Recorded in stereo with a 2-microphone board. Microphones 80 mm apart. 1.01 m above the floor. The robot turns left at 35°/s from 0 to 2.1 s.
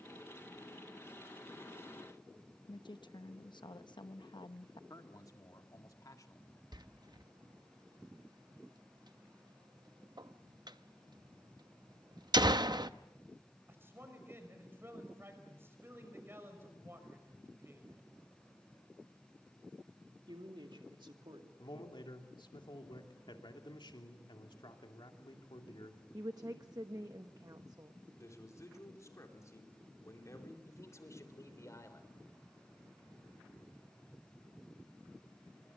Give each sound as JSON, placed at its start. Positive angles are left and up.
{"t": 2.7, "sound": "a woman speaking", "side_deg": 70, "distance_m": 0.8}
{"t": 4.9, "sound": "a man speaking", "side_deg": 45, "distance_m": 1.8}
{"t": 6.7, "sound": "a door slam", "side_deg": -60, "distance_m": 0.6}
{"t": 13.7, "sound": "a man speaking", "side_deg": -30, "distance_m": 5.5}
{"t": 20.3, "sound": "a woman speaking", "side_deg": -75, "distance_m": 2.5}
{"t": 21.6, "sound": "a man speaking", "side_deg": 70, "distance_m": 2.5}
{"t": 26.1, "sound": "a woman speaking", "side_deg": -50, "distance_m": 0.9}
{"t": 28.2, "sound": "a man speaking", "side_deg": 40, "distance_m": 3.5}
{"t": 30.7, "sound": "a man speaking", "side_deg": 40, "distance_m": 3.0}